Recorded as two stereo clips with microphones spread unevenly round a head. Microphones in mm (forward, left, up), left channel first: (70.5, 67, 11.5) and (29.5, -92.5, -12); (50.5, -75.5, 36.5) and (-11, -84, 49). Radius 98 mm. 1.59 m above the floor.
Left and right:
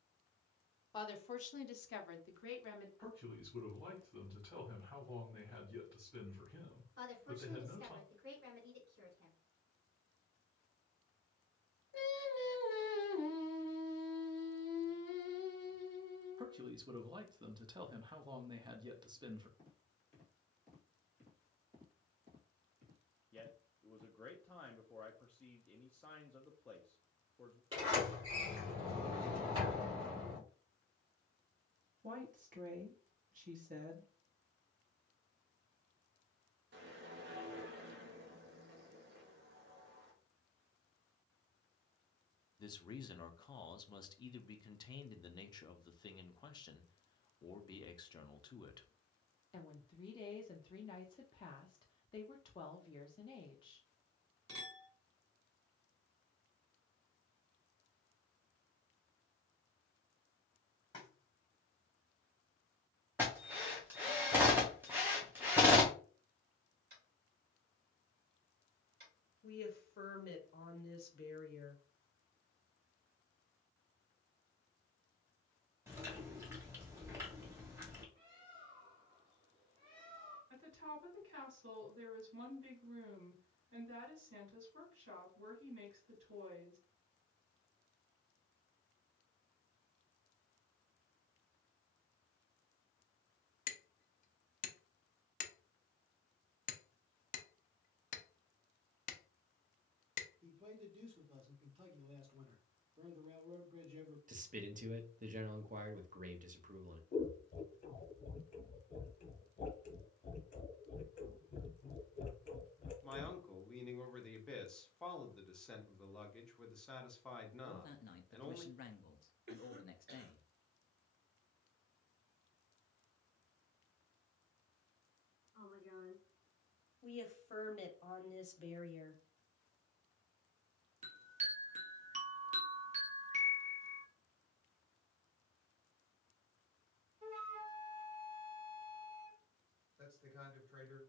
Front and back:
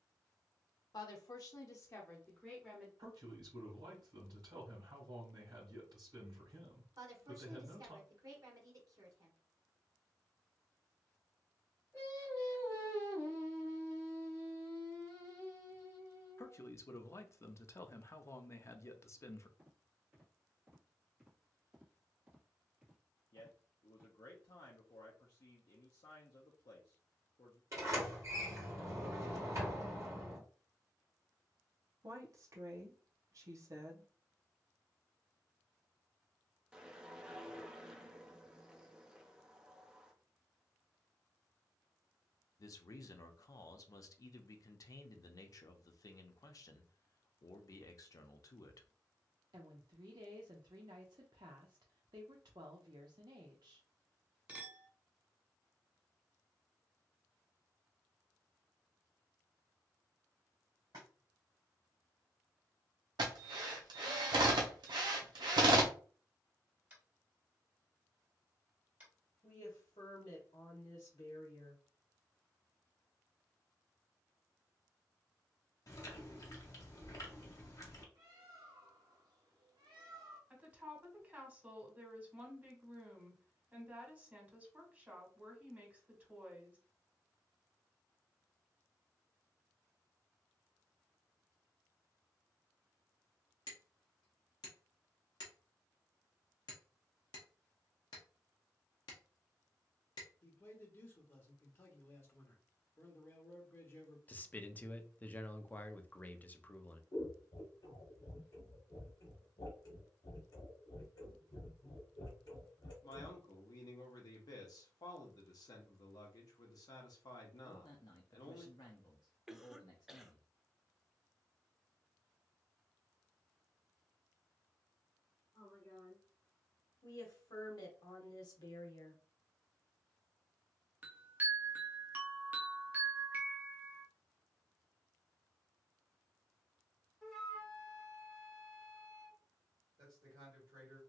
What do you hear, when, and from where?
0.9 s a woman speaking: 10° left, 0.8 m; by 2.9 s 100° left, 0.9 m
3.0 s a man speaking: 175° left, 1.7 m
7.0 s a woman speaking: 150° right, 1.4 m
11.9 s singing: 75° left, 1.2 m
16.4 s a man speaking: 40° right, 0.6 m
19.6 s footsteps: 120° left, 2.0 m; by 24.1 s 110° right, 2.5 m
23.3 s a man speaking: straight ahead, 0.5 m
27.7 s a sliding door: 175° right, 1.9 m
32.0 s a woman speaking: 155° right, 0.8 m
36.7 s a whoosh: 105° right, 0.6 m
42.6 s a man speaking: 5° left, 0.6 m
49.5 s a woman speaking: 145° left, 0.5 m
54.5 s a clink: 110° right, 1.9 m
60.9 s a splash: 140° left, 1.3 m
63.2 s a drill: 175° left, 0.6 m
66.9 s tapping: 130° right, 1.9 m
69.4 s a woman speaking: 60° left, 0.9 m
75.9 s chewing: 25° right, 1.3 m
78.2 s a bird: 170° right, 0.8 m
80.5 s a woman speaking: 110° right, 1.8 m
93.7 s hammering: 45° left, 0.5 m
100.4 s a man speaking: 45° right, 1.0 m
104.3 s a man speaking: 60° right, 0.6 m
107.1 s scissors: 30° left, 0.9 m
113.0 s a man speaking: 5° right, 0.8 m
117.6 s a man speaking: 80° left, 0.5 m
119.5 s a cough: 85° right, 0.9 m
125.5 s a woman speaking: 80° left, 1.2 m
127.0 s a woman speaking: 25° left, 0.9 m
131.0 s a chime: 145° right, 0.5 m
137.2 s a flute: 90° right, 0.9 m
140.0 s a man speaking: 170° left, 1.6 m